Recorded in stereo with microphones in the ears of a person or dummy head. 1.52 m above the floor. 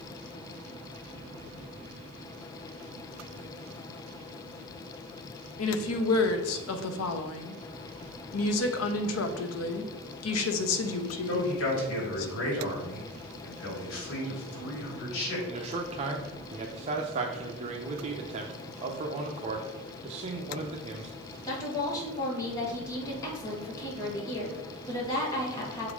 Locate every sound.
5.6 s a woman speaking: 80° left, 1.0 m
11.3 s a man speaking: 70° left (ahead or behind), 3 m
15.5 s a man speaking: 35° right (ahead or behind), 0.7 m
21.5 s a woman speaking: 20° left (ahead or behind), 2 m